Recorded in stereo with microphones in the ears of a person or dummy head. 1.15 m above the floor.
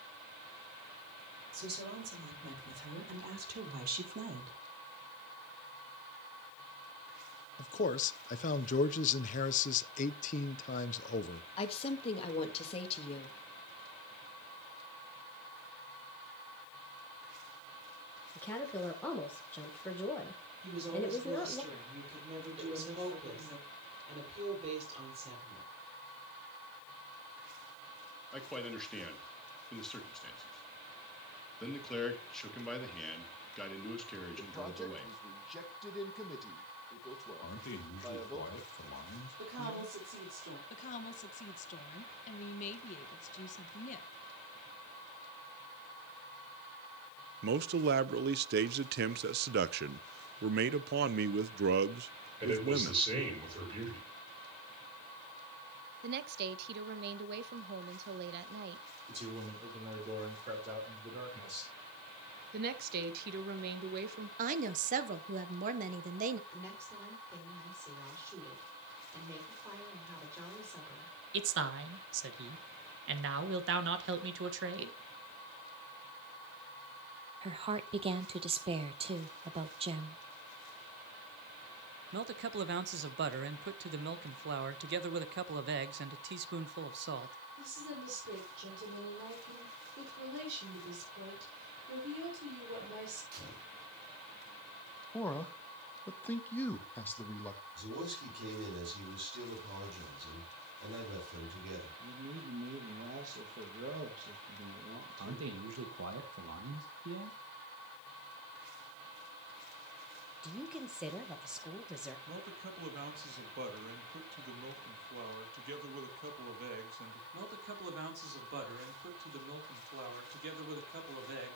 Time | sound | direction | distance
1.5 | a woman speaking | 50° right (ahead or behind) | 5 m
7.6 | a man speaking | 40° left (ahead or behind) | 0.6 m
11.6 | a woman speaking | 35° left (ahead or behind) | 1.5 m
18.4 | a woman speaking | 15° left (ahead or behind) | 1.2 m
20.6 | a woman speaking | 35° right (ahead or behind) | 7 m
22.6 | a woman speaking | 40° right (ahead or behind) | 5 m
28.3 | a man speaking | centre (ahead or behind) | 2 m
34.4 | a man speaking | centre (ahead or behind) | 1.7 m
37.4 | a man speaking | 65° left (ahead or behind) | 1.9 m
39.4 | a woman speaking | 75° right (ahead or behind) | 4 m
40.7 | a woman speaking | 40° left (ahead or behind) | 1.3 m
47.4 | a man speaking | 50° right (ahead or behind) | 0.6 m
52.4 | a man speaking | 30° right (ahead or behind) | 5.5 m
56.0 | a woman speaking | 60° right (ahead or behind) | 0.7 m
59.1 | a man speaking | 30° right (ahead or behind) | 3.5 m
62.5 | a woman speaking | 55° right (ahead or behind) | 1.3 m
64.4 | a woman speaking | 40° right (ahead or behind) | 0.8 m
66.5 | a woman speaking | 15° right (ahead or behind) | 4.5 m
71.3 | a man speaking | 65° right (ahead or behind) | 1.4 m
77.4 | a woman speaking | 30° right (ahead or behind) | 0.8 m
82.1 | a man speaking | 55° right (ahead or behind) | 0.9 m
87.6 | a woman speaking | 65° right (ahead or behind) | 4.5 m
93.3 | a gunshot | 55° right (ahead or behind) | 4.5 m
95.1 | a man speaking | 15° left (ahead or behind) | 0.9 m
97.8 | a man speaking | 60° right (ahead or behind) | 4 m
102.0 | a man speaking | 45° right (ahead or behind) | 1.6 m
105.2 | a man speaking | 75° right (ahead or behind) | 1.4 m
110.4 | a woman speaking | centre (ahead or behind) | 1.3 m
112.3 | a man speaking | 45° right (ahead or behind) | 2 m
117.3 | a man speaking | 50° right (ahead or behind) | 3 m